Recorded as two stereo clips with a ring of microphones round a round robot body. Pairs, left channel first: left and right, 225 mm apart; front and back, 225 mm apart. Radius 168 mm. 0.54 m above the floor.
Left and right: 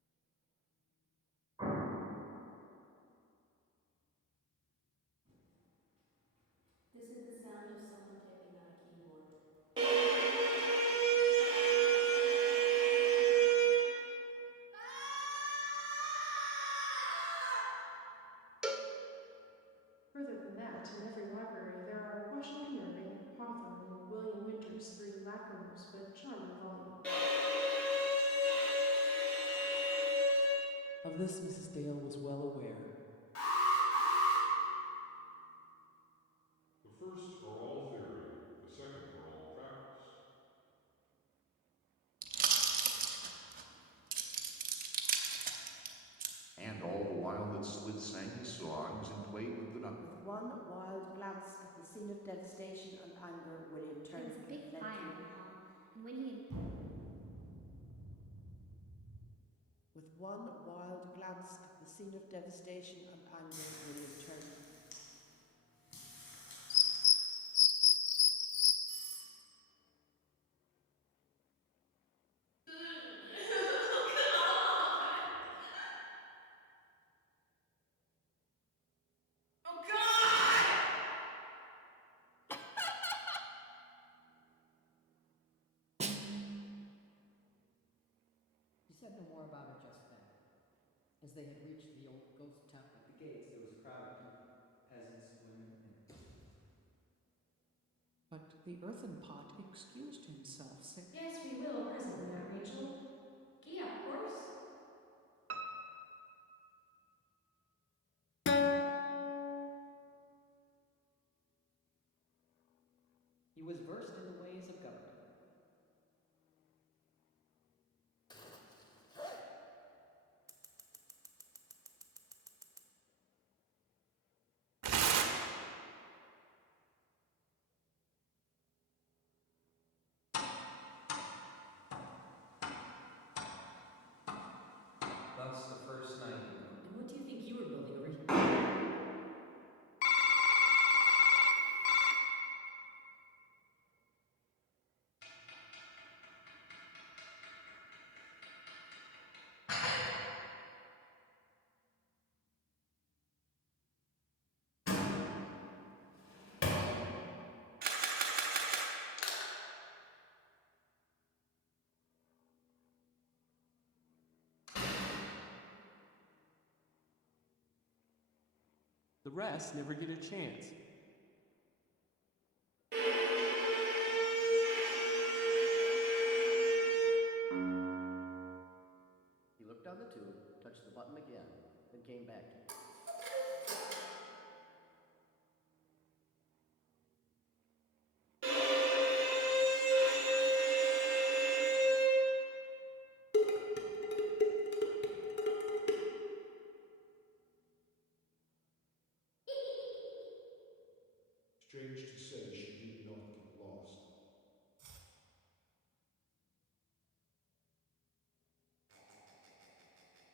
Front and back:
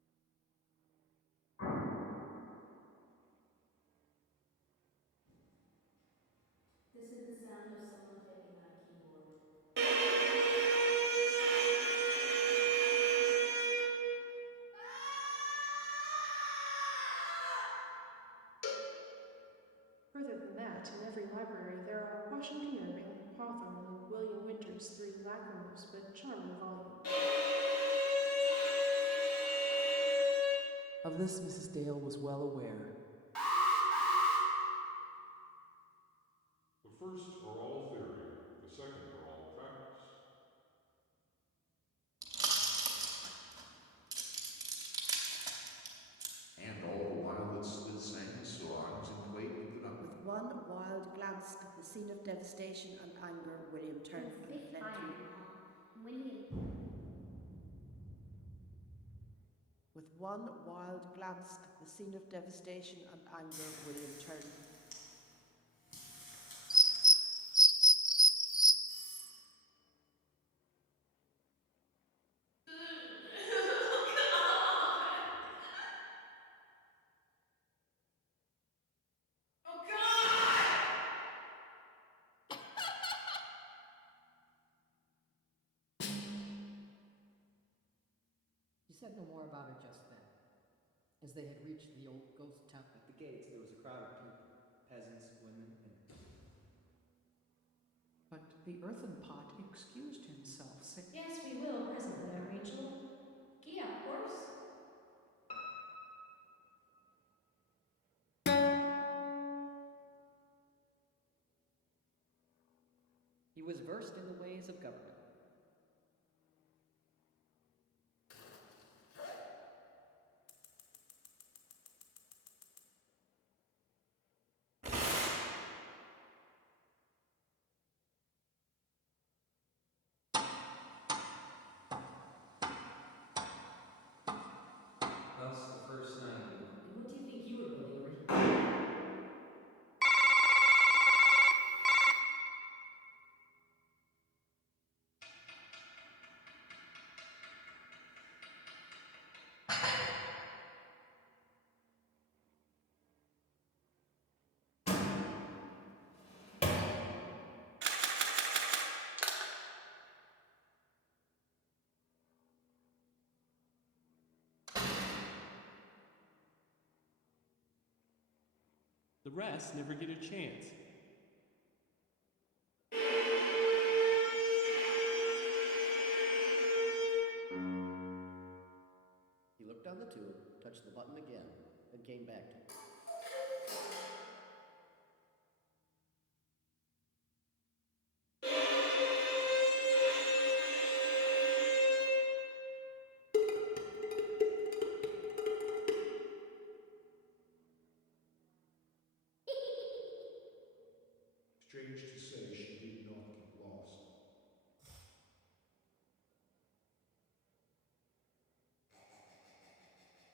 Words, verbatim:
This is the sound of someone typing on a keyboard. Further than that, in every library there are Washington Irving, Hawthorne, and William Winter's three lachrymose but charming volumes. Of this Missus Dale was well aware. The first are all theory, the second are all practice. And all the while that Slid sang his songs and played with the numbers. With one wild glance at the scene of devastation and anger, William turned from the flint. When he... With one wild glance at the scene of devastation and anger, William turned. He said no more about it just then. As they had reached the old ghost town. At the gates there was a crowd of people, peasants, women, and... But the earthen pot excused himself, saying, "Yes, we will presently, Aunt Rachel. Yeah, of course." He was versed in the ways of government. Thus the first night. And what do you think you were building over here? The rest never get a chance. He looked down the tube, touched the button again, then came back to it. Strange to say, she did not get lost.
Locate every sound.
1.6 s an explosion: 20° right, 2.5 m
5.2 s typing on a keyboard: 25° right, 4 m
9.8 s a violin: 155° right, 1.0 m
14.7 s a shout: 65° right, 2.5 m
18.6 s a cowbell: 5° right, 0.9 m
20.1 s a woman speaking: 135° left, 1.4 m
27.0 s a violin: 5° left, 4 m
31.0 s a woman speaking: 115° left, 0.7 m
33.4 s an alarm: 85° left, 3 m
36.8 s a man speaking: 60° left, 2 m
42.2 s a pop: 115° right, 0.7 m
46.6 s a man speaking: 5° left, 1.4 m
50.0 s a woman speaking: 165° left, 0.8 m
54.2 s a woman speaking: 100° right, 0.8 m
56.5 s an explosion: 85° right, 1.9 m
60.0 s a woman speaking: 85° left, 0.7 m
63.5 s frying: 55° left, 2.5 m
66.7 s a bird: 95° left, 0.5 m
68.9 s a doorbell: 35° right, 3.5 m
72.7 s crying: 40° left, 4 m
79.7 s a shout: 60° right, 3 m
82.5 s laughter: 25° left, 0.7 m
86.0 s a snare drum: 30° right, 0.8 m
88.9 s a man speaking: 130° left, 0.7 m
92.9 s a man speaking: 125° left, 1.0 m
96.1 s a pop: 15° left, 2.5 m
98.3 s a woman speaking: 100° right, 0.7 m
101.1 s a woman speaking: 60° left, 3 m
105.5 s a piano: 65° right, 0.7 m
108.5 s a guitar: 50° left, 0.7 m
113.6 s a man speaking: 140° left, 0.8 m
118.3 s a zipper: 15° left, 1.1 m
120.5 s scissors: 15° right, 0.9 m
124.8 s tearing paper: 110° right, 0.5 m
130.3 s tapping: 105° left, 0.7 m
135.4 s a man speaking: 5° left, 2.5 m
136.8 s a man speaking: 60° right, 1.8 m
138.3 s hammering: 5° left, 2.5 m
140.0 s typing on a keyboard: 90° left, 0.6 m
145.2 s ticking: 50° left, 3 m
149.7 s dishes clattering: 75° left, 2.5 m
154.9 s a door slam: 65° left, 1.7 m
157.8 s a camera shutter: 140° right, 0.5 m
159.2 s crushing: 100° left, 1.2 m
164.7 s a door slam: 105° left, 2.5 m
169.2 s a man speaking: 25° left, 0.7 m
172.9 s a violin: 55° right, 2.5 m
177.5 s a piano: 115° right, 0.7 m
179.6 s a man speaking: 170° left, 0.7 m
182.7 s a chime: 55° right, 1.4 m
188.4 s a violin: 60° right, 3.5 m
193.3 s dishes clattering: 50° left, 1.2 m
199.5 s a giggle: 100° left, 2.5 m
201.6 s a man speaking: 30° left, 2.5 m
204.8 s chopping: 100° right, 1.1 m
208.9 s a squeak: 60° right, 3.5 m